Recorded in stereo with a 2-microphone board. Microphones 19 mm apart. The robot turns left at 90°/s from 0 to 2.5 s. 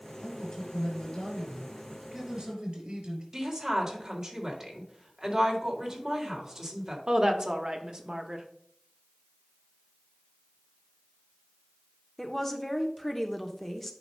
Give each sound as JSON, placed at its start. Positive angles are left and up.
{"t": 0.2, "sound": "a man speaking", "azimuth_deg": 150, "distance_m": 4.0}
{"t": 3.3, "sound": "a woman speaking", "side_deg": -30, "distance_m": 1.8}
{"t": 7.1, "sound": "a woman speaking", "side_deg": -40, "distance_m": 0.9}
{"t": 12.2, "sound": "a woman speaking", "side_deg": 20, "distance_m": 0.8}